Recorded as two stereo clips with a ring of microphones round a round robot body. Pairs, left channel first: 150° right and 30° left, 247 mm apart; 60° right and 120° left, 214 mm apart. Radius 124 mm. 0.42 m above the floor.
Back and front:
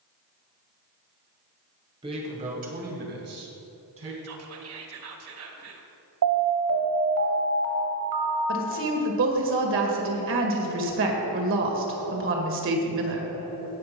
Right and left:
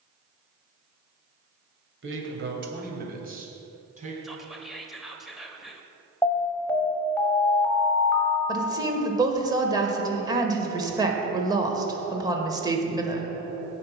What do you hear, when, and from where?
2.0 s a man speaking: 100° left, 2 m; by 4.1 s 65° left, 3.5 m
4.2 s whispering: 30° left, 1.7 m
6.2 s an alarm: 20° left, 2.0 m
8.5 s a woman speaking: 50° left, 1.9 m